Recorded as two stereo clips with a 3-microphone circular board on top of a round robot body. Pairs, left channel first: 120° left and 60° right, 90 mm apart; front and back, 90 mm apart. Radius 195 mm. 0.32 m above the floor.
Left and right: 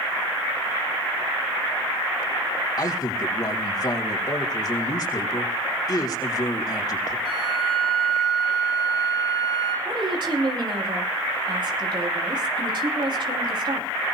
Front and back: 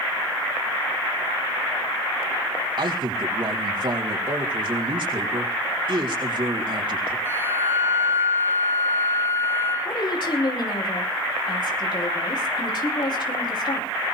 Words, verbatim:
I think that writing violent articles in a newspaper is a very active process. What are you two mooning over? Asked a gay voice, and the two girls turned to stop.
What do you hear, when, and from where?
2.8 s a man speaking: 160° left, 3 m
7.2 s a flute: 65° right, 7.5 m
9.8 s a woman speaking: 30° right, 5 m